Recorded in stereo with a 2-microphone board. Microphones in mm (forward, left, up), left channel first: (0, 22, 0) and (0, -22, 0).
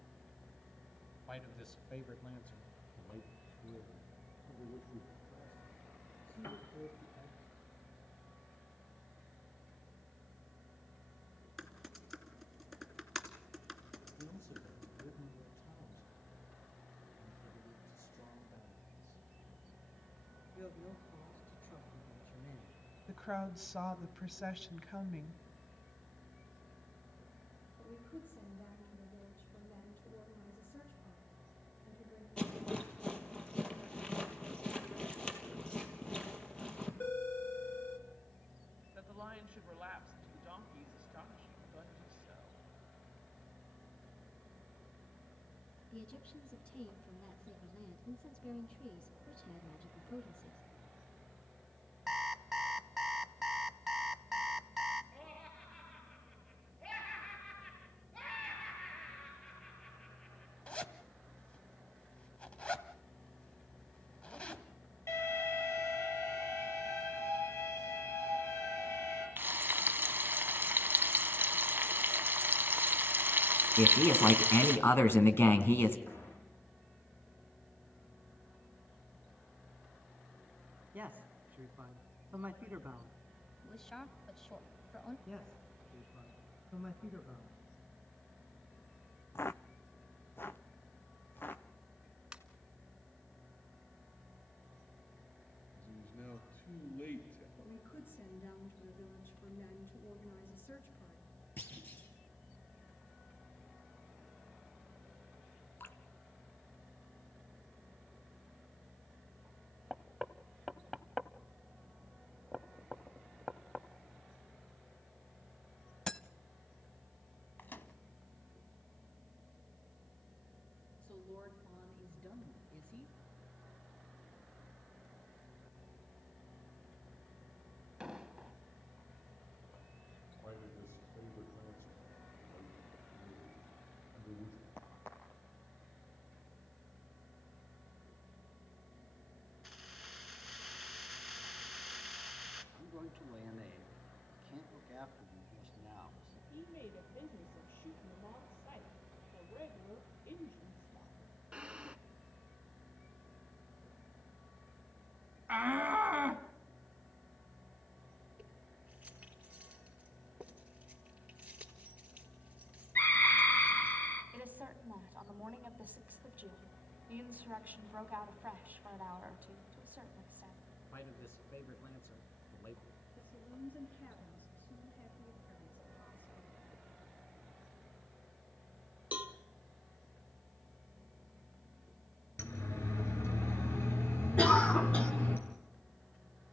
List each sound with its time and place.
1.3 s a man speaking: centre (ahead or behind), 1.5 m; by 7.4 s 40° left (ahead or behind), 5.5 m
6.4 s a piano: 75° left (ahead or behind), 1.6 m
11.6 s typing on a keyboard: 5° left (ahead or behind), 2.5 m
14.2 s a man speaking: 75° left (ahead or behind), 5.5 m
20.6 s a man speaking: 35° left (ahead or behind), 4 m
23.1 s a woman speaking: centre (ahead or behind), 1.2 m
27.8 s a woman speaking: 50° left (ahead or behind), 7 m
32.4 s a rattle: 25° left (ahead or behind), 3.5 m
37.0 s a phone ringing: 45° left (ahead or behind), 3 m
39.0 s a woman speaking: 25° right (ahead or behind), 1.7 m
45.9 s a woman speaking: 20° left (ahead or behind), 2.5 m
52.1 s an alarm clock: centre (ahead or behind), 1.0 m
55.1 s laughter: 20° left (ahead or behind), 5 m
60.7 s a zipper: 25° left (ahead or behind), 1.6 m
65.1 s an alarm: 75° left (ahead or behind), 6.5 m
69.4 s frying: 50° right (ahead or behind), 0.8 m
73.8 s a man speaking: 55° left (ahead or behind), 2.5 m
76.1 s dishes clattering: 50° left (ahead or behind), 8.5 m
80.9 s a man speaking: 45° right (ahead or behind), 1.9 m
83.6 s a woman speaking: 5° left (ahead or behind), 1.1 m
85.3 s a man speaking: 15° left (ahead or behind), 2.5 m
89.3 s footsteps: 65° left (ahead or behind), 0.7 m; by 91.6 s 45° left (ahead or behind), 1.8 m
92.3 s a ringtone: 15° right (ahead or behind), 1.4 m
95.8 s a man speaking: 30° left (ahead or behind), 5.5 m
97.6 s a woman speaking: 55° left (ahead or behind), 4.5 m
101.6 s a clunk: 45° left (ahead or behind), 4.5 m
105.8 s dripping: 50° left (ahead or behind), 1.6 m
109.9 s knocking: 10° left (ahead or behind), 0.8 m
116.1 s breaking glass: 15° left (ahead or behind), 0.7 m
117.6 s a microwave: 45° left (ahead or behind), 1.2 m
121.0 s a woman speaking: 25° left (ahead or behind), 4 m
128.0 s an explosion: 15° right (ahead or behind), 1.3 m
130.4 s a man speaking: 75° left (ahead or behind), 10 m
134.8 s a crack: 55° left (ahead or behind), 4 m
139.6 s keys jangling: 5° left (ahead or behind), 2 m
142.7 s a man speaking: 15° right (ahead or behind), 1.9 m
146.5 s a woman speaking: 50° left (ahead or behind), 5 m
151.5 s a drawer: 30° right (ahead or behind), 0.8 m
155.5 s a shout: 40° right (ahead or behind), 1.8 m
158.4 s keys jangling: 30° right (ahead or behind), 3.5 m
162.9 s a scream: 50° left (ahead or behind), 3.5 m
164.3 s a woman speaking: 40° right (ahead or behind), 1.9 m
170.9 s a man speaking: 60° left (ahead or behind), 2.5 m
173.2 s a woman speaking: 45° left (ahead or behind), 3.5 m
179.1 s a cowbell: 35° right (ahead or behind), 1.1 m
182.4 s a siren: 70° left (ahead or behind), 3.5 m; by 185.4 s 50° left (ahead or behind), 5 m
184.4 s a cough: 25° left (ahead or behind), 2.5 m